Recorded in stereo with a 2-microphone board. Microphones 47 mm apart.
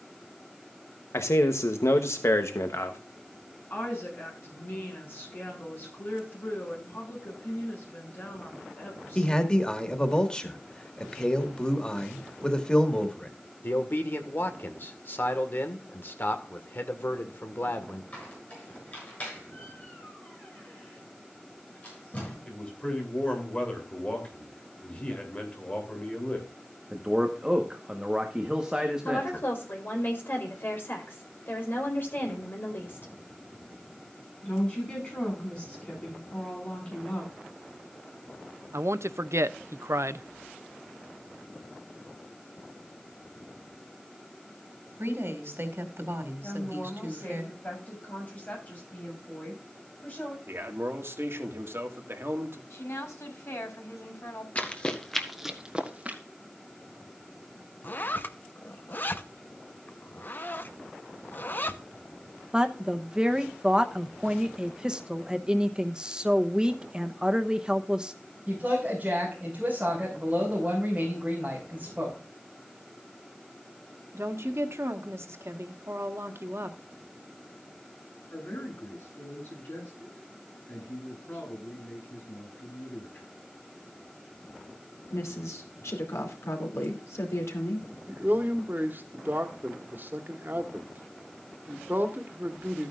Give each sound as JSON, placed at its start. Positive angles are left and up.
{"t": 1.1, "sound": "a man speaking", "side_deg": 75, "distance_m": 1.0}
{"t": 3.7, "sound": "a woman speaking", "side_deg": 45, "distance_m": 7.0}
{"t": 9.2, "sound": "a man speaking", "side_deg": 20, "distance_m": 1.7}
{"t": 13.6, "sound": "a man speaking", "side_deg": 50, "distance_m": 1.6}
{"t": 18.1, "sound": "a squeak", "side_deg": 30, "distance_m": 7.5}
{"t": 22.5, "sound": "a man speaking", "side_deg": 25, "distance_m": 3.5}
{"t": 26.9, "sound": "a man speaking", "side_deg": -15, "distance_m": 1.3}
{"t": 29.1, "sound": "a woman speaking", "side_deg": 50, "distance_m": 4.5}
{"t": 34.4, "sound": "a woman speaking", "side_deg": 25, "distance_m": 8.5}
{"t": 38.7, "sound": "a man speaking", "side_deg": -80, "distance_m": 0.6}
{"t": 45.0, "sound": "a woman speaking", "side_deg": -65, "distance_m": 1.9}
{"t": 46.4, "sound": "a woman speaking", "side_deg": 35, "distance_m": 6.5}
{"t": 50.5, "sound": "a man speaking", "side_deg": -60, "distance_m": 1.8}
{"t": 52.7, "sound": "a woman speaking", "side_deg": 80, "distance_m": 4.5}
{"t": 54.5, "sound": "running footsteps", "side_deg": 30, "distance_m": 1.6}
{"t": 57.8, "sound": "a zipper", "side_deg": 40, "distance_m": 0.8}
{"t": 62.5, "sound": "a woman speaking", "side_deg": -20, "distance_m": 0.8}
{"t": 68.5, "sound": "a woman speaking", "side_deg": -25, "distance_m": 5.5}
{"t": 74.1, "sound": "a woman speaking", "side_deg": -70, "distance_m": 1.5}
{"t": 78.3, "sound": "a man speaking", "side_deg": 50, "distance_m": 9.0}
{"t": 85.1, "sound": "a woman speaking", "side_deg": 85, "distance_m": 2.5}
{"t": 88.1, "sound": "a man speaking", "side_deg": -45, "distance_m": 1.4}